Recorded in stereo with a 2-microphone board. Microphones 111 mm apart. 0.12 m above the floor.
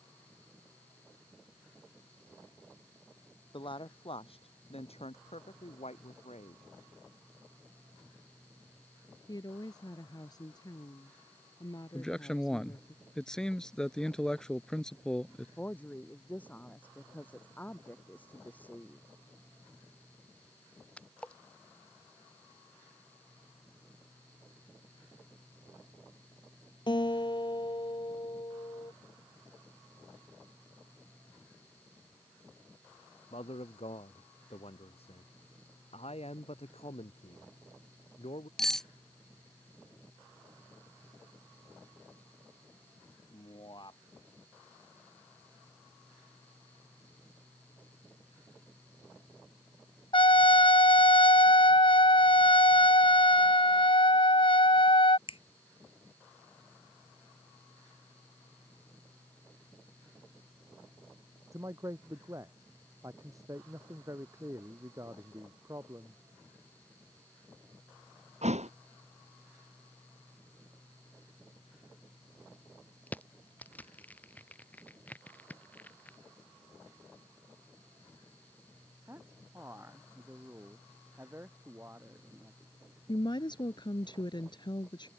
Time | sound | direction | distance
3.5 | a woman speaking | 50° left (ahead or behind) | ?
9.3 | a woman speaking | 35° left (ahead or behind) | ?
11.9 | a man speaking | 5° left (ahead or behind) | ?
15.6 | a woman speaking | 15° left (ahead or behind) | ?
21.0 | a splash | 10° left (ahead or behind) | ?
26.9 | a guitar | 45° left (ahead or behind) | ?
33.3 | a man speaking | 65° left (ahead or behind) | ?
38.6 | cutlery clinking | 5° left (ahead or behind) | ?
43.3 | a man speaking | 45° left (ahead or behind) | ?
50.1 | a trumpet | 50° left (ahead or behind) | ?
55.3 | a finger snap | 55° left (ahead or behind) | ?
61.5 | a man speaking | 30° right (ahead or behind) | ?
68.4 | a thud | 85° right | ?
73.1 | crushing | 15° left (ahead or behind) | ?
79.1 | a man speaking | 20° right (ahead or behind) | ?
83.1 | a woman speaking | 45° left (ahead or behind) | ?